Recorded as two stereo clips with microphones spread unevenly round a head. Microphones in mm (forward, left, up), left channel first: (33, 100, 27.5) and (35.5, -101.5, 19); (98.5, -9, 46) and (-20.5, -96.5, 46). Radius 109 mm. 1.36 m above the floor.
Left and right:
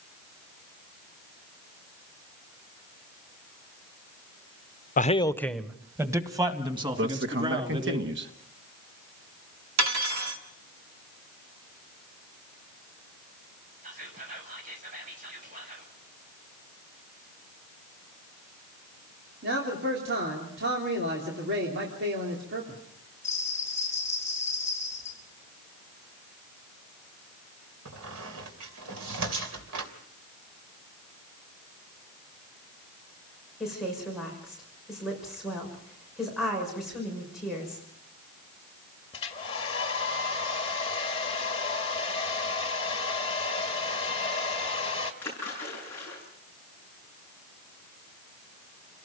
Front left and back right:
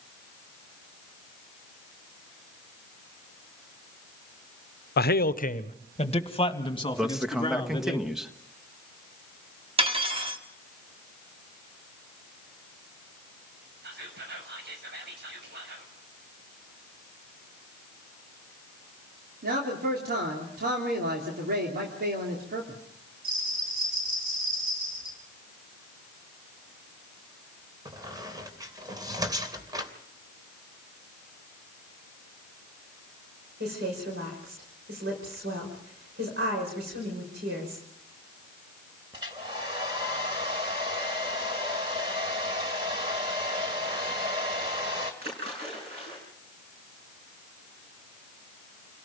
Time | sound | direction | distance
5.0 | a man speaking | 40° left | 0.7 m
7.0 | a man speaking | 55° right | 1.3 m
9.8 | cutlery clinking | 95° right | 2 m
13.8 | whispering | 145° right | 7 m
19.4 | a man speaking | 130° right | 3 m
23.2 | a bell | 170° left | 7.5 m
27.9 | a squeak | 80° right | 3 m
33.6 | a woman speaking | 175° right | 6 m
39.1 | a hair dryer | 150° left | 1.6 m
45.2 | a splash | 170° left | 7.5 m